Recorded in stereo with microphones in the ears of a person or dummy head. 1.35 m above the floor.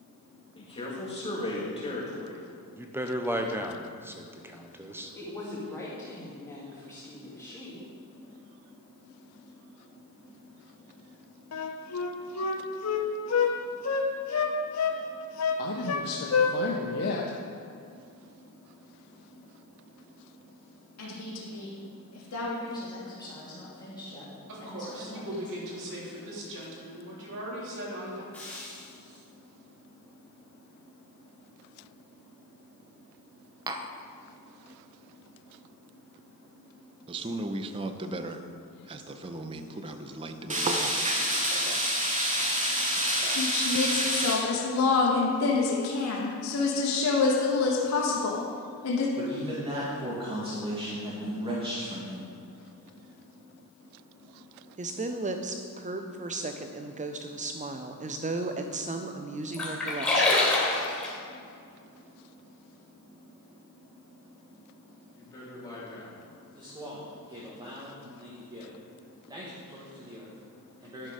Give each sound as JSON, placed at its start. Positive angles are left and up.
{"t": 0.6, "sound": "a man speaking", "side_deg": 25, "distance_m": 1.9}
{"t": 2.8, "sound": "a man speaking", "side_deg": -10, "distance_m": 0.6}
{"t": 5.1, "sound": "a woman speaking", "side_deg": 15, "distance_m": 2.5}
{"t": 11.5, "sound": "a flute", "side_deg": 75, "distance_m": 0.9}
{"t": 15.6, "sound": "a man speaking", "side_deg": 60, "distance_m": 1.0}
{"t": 21.0, "sound": "a woman speaking", "side_deg": 80, "distance_m": 3.0}
{"t": 22.6, "sound": "a woman speaking", "side_deg": 20, "distance_m": 2.5}
{"t": 24.5, "sound": "a woman speaking", "side_deg": -65, "distance_m": 3.0}
{"t": 28.3, "sound": "frying", "side_deg": 5, "distance_m": 1.8}
{"t": 33.7, "sound": "tapping", "side_deg": -20, "distance_m": 0.8}
{"t": 37.1, "sound": "a man speaking", "side_deg": -30, "distance_m": 0.7}
{"t": 40.5, "sound": "frying", "side_deg": -35, "distance_m": 0.7}
{"t": 43.4, "sound": "a woman speaking", "side_deg": 85, "distance_m": 1.3}
{"t": 49.2, "sound": "a man speaking", "side_deg": -25, "distance_m": 2.0}
{"t": 54.8, "sound": "a woman speaking", "side_deg": -35, "distance_m": 0.6}
{"t": 59.5, "sound": "a splash", "side_deg": 5, "distance_m": 2.5}
{"t": 65.1, "sound": "a man speaking", "side_deg": 20, "distance_m": 3.5}
{"t": 66.5, "sound": "a man speaking", "side_deg": -20, "distance_m": 1.3}